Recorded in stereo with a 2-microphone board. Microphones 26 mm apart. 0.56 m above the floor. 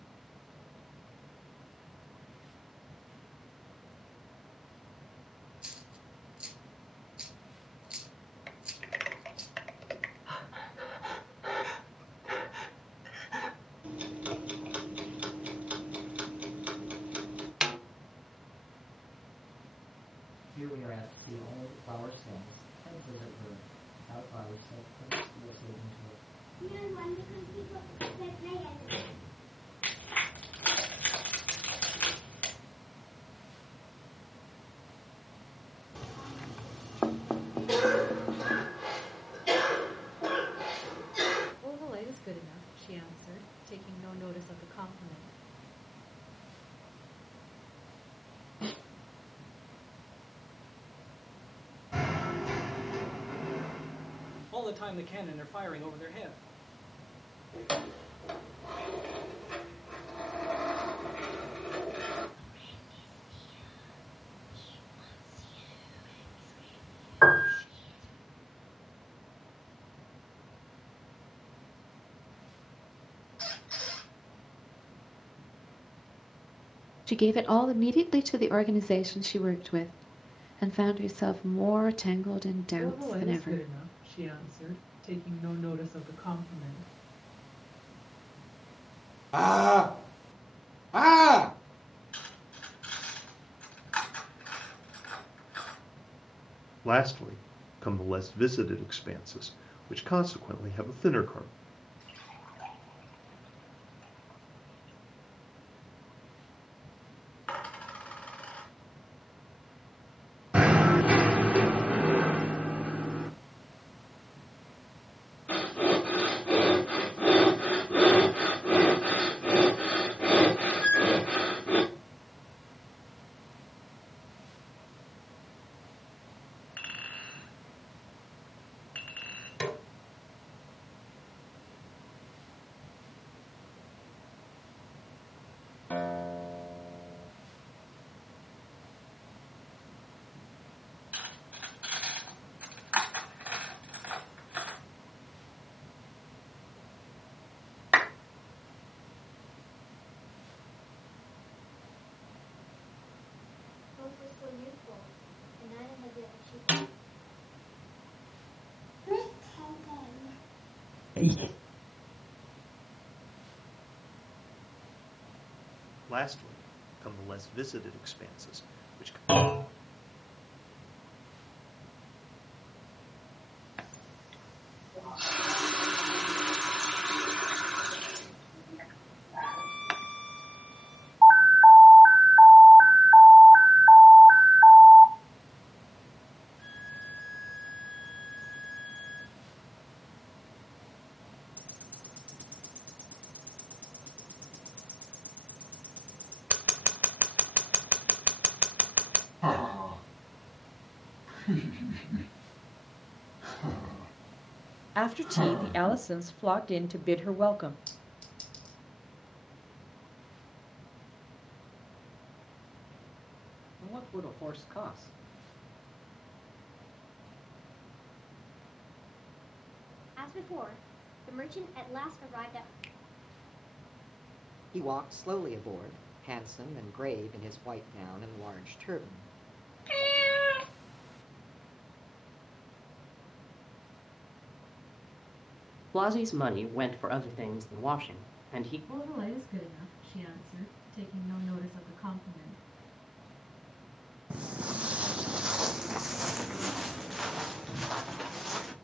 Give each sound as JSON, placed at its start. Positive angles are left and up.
{"t": 5.6, "sound": "a dropped coin", "side_deg": -40, "distance_m": 1.5}
{"t": 8.5, "sound": "typing on a keyboard", "side_deg": 10, "distance_m": 1.0}
{"t": 10.3, "sound": "breathing", "side_deg": 5, "distance_m": 1.5}
{"t": 13.8, "sound": "ticking", "side_deg": -65, "distance_m": 2.5}
{"t": 17.6, "sound": "a snare drum", "side_deg": -35, "distance_m": 1.1}
{"t": 20.6, "sound": "a man speaking", "side_deg": 75, "distance_m": 5.0}
{"t": 25.1, "sound": "tearing paper", "side_deg": 55, "distance_m": 5.5}
{"t": 26.6, "sound": "a child speaking", "side_deg": 65, "distance_m": 4.0}
{"t": 29.8, "sound": "a crack", "side_deg": 80, "distance_m": 4.5}
{"t": 36.0, "sound": "knocking", "side_deg": 35, "distance_m": 0.7}
{"t": 37.7, "sound": "a cough", "side_deg": 30, "distance_m": 1.9}
{"t": 41.6, "sound": "a woman speaking", "side_deg": 40, "distance_m": 1.3}
{"t": 48.6, "sound": "a snare drum", "side_deg": 40, "distance_m": 5.0}
{"t": 51.9, "sound": "knocking", "side_deg": 0, "distance_m": 3.5}
{"t": 54.5, "sound": "a man speaking", "side_deg": 35, "distance_m": 1.7}
{"t": 57.5, "sound": "keys jangling", "side_deg": 35, "distance_m": 1.9}
{"t": 62.4, "sound": "whispering", "side_deg": -20, "distance_m": 2.0}
{"t": 67.2, "sound": "a piano", "side_deg": 35, "distance_m": 1.7}
{"t": 73.4, "sound": "a squeak", "side_deg": 60, "distance_m": 3.5}
{"t": 77.1, "sound": "a woman speaking", "side_deg": 25, "distance_m": 0.8}
{"t": 82.8, "sound": "a woman speaking", "side_deg": -40, "distance_m": 1.8}
{"t": 89.3, "sound": "a scream", "side_deg": 15, "distance_m": 1.1}
{"t": 92.1, "sound": "cutlery clinking", "side_deg": 65, "distance_m": 4.0}
{"t": 96.8, "sound": "a man speaking", "side_deg": 25, "distance_m": 0.8}
{"t": 102.0, "sound": "a splash", "side_deg": 55, "distance_m": 5.0}
{"t": 107.5, "sound": "a dropped coin", "side_deg": 90, "distance_m": 3.0}
{"t": 110.5, "sound": "knocking", "side_deg": -55, "distance_m": 1.0}
{"t": 115.5, "sound": "breathing", "side_deg": 55, "distance_m": 5.5}
{"t": 120.8, "sound": "a squeak", "side_deg": 85, "distance_m": 1.5}
{"t": 126.8, "sound": "a clink", "side_deg": 70, "distance_m": 5.0}
{"t": 129.6, "sound": "a snare drum", "side_deg": 35, "distance_m": 2.5}
{"t": 135.9, "sound": "a guitar", "side_deg": 80, "distance_m": 3.0}
{"t": 141.1, "sound": "cutlery clinking", "side_deg": -70, "distance_m": 1.9}
{"t": 147.9, "sound": "a clap", "side_deg": -65, "distance_m": 2.5}
{"t": 154.0, "sound": "a woman speaking", "side_deg": 40, "distance_m": 4.5}
{"t": 156.7, "sound": "a snare drum", "side_deg": -75, "distance_m": 1.9}
{"t": 159.1, "sound": "a child speaking", "side_deg": 5, "distance_m": 2.0}
{"t": 161.2, "sound": "breathing", "side_deg": -65, "distance_m": 1.2}
{"t": 166.1, "sound": "a man speaking", "side_deg": 20, "distance_m": 0.8}
{"t": 169.3, "sound": "a clunk", "side_deg": 75, "distance_m": 4.0}
{"t": 173.8, "sound": "a running tap", "side_deg": -30, "distance_m": 0.5}
{"t": 179.4, "sound": "a violin", "side_deg": 65, "distance_m": 4.0}
{"t": 181.2, "sound": "an alarm", "side_deg": -30, "distance_m": 0.8}
{"t": 186.6, "sound": "a violin", "side_deg": 60, "distance_m": 3.0}
{"t": 191.6, "sound": "ticking", "side_deg": -80, "distance_m": 3.0}
{"t": 196.5, "sound": "scissors", "side_deg": -90, "distance_m": 0.9}
{"t": 199.4, "sound": "laughter", "side_deg": -30, "distance_m": 4.5}
{"t": 204.9, "sound": "a woman speaking", "side_deg": 0, "distance_m": 0.7}
{"t": 207.9, "sound": "a clink", "side_deg": 60, "distance_m": 2.0}
{"t": 213.8, "sound": "a man speaking", "side_deg": 15, "distance_m": 1.3}
{"t": 220.2, "sound": "a woman speaking", "side_deg": -30, "distance_m": 1.0}
{"t": 222.8, "sound": "a finger snap", "side_deg": 0, "distance_m": 0.8}
{"t": 224.7, "sound": "a man speaking", "side_deg": -50, "distance_m": 0.9}
{"t": 229.9, "sound": "a cat meowing", "side_deg": 55, "distance_m": 1.3}
{"t": 235.9, "sound": "a woman speaking", "side_deg": 5, "distance_m": 1.1}
{"t": 238.9, "sound": "a woman speaking", "side_deg": -50, "distance_m": 4.5}
{"t": 244.3, "sound": "footsteps", "side_deg": -45, "distance_m": 1.2}